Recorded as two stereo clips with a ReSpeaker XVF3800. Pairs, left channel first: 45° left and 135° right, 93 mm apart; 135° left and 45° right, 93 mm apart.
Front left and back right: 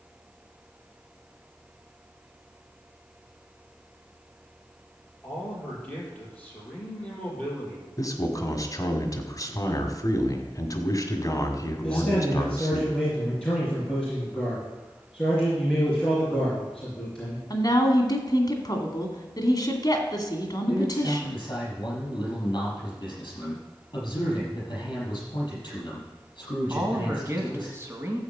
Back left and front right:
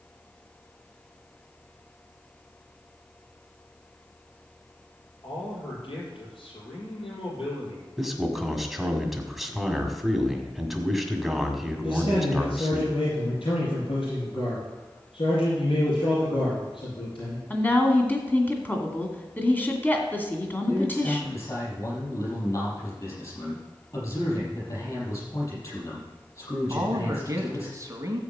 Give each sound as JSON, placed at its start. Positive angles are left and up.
{"t": 5.2, "sound": "a man speaking", "azimuth_deg": 115, "distance_m": 6.5}
{"t": 8.0, "sound": "a man speaking", "azimuth_deg": 40, "distance_m": 1.7}
{"t": 11.8, "sound": "a man speaking", "azimuth_deg": 125, "distance_m": 4.5}
{"t": 17.5, "sound": "a woman speaking", "azimuth_deg": 70, "distance_m": 2.0}
{"t": 20.7, "sound": "a man speaking", "azimuth_deg": 85, "distance_m": 6.0}
{"t": 26.7, "sound": "a man speaking", "azimuth_deg": -85, "distance_m": 1.9}